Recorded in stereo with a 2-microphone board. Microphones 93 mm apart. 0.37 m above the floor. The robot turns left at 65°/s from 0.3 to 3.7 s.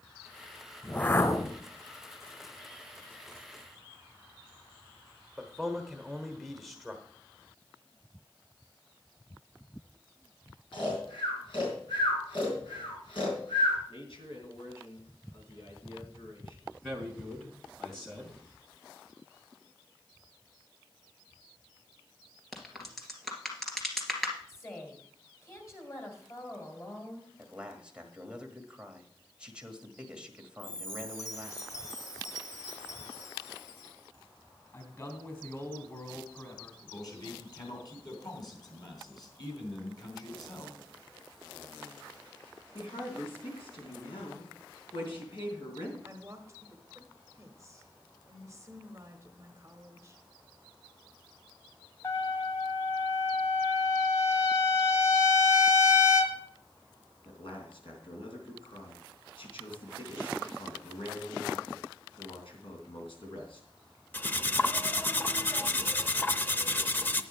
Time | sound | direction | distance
0.8 | a whoosh | 170° left | 1.0 m
5.4 | a man speaking | centre (ahead or behind) | 1.2 m
10.7 | snoring | 65° left (ahead or behind) | 4 m
13.9 | a man speaking | 70° left (ahead or behind) | 3 m
16.8 | a man speaking | 5° left (ahead or behind) | 2.5 m
22.5 | a crack | centre (ahead or behind) | 2 m
24.5 | a woman speaking | 30° left (ahead or behind) | 2.5 m
27.4 | a man speaking | 10° right (ahead or behind) | 1.6 m
30.6 | a chime | 40° left (ahead or behind) | 1.3 m
34.7 | a man speaking | 25° left (ahead or behind) | 2.5 m
36.8 | a man speaking | 45° left (ahead or behind) | 3.5 m
42.8 | a woman speaking | 70° left (ahead or behind) | 4.5 m
46.0 | a woman speaking | 35° right (ahead or behind) | 1.3 m
52.0 | a trumpet | 30° left (ahead or behind) | 1.4 m
57.2 | a man speaking | 75° left (ahead or behind) | 3 m
64.1 | cutlery clinking | 20° left (ahead or behind) | 0.6 m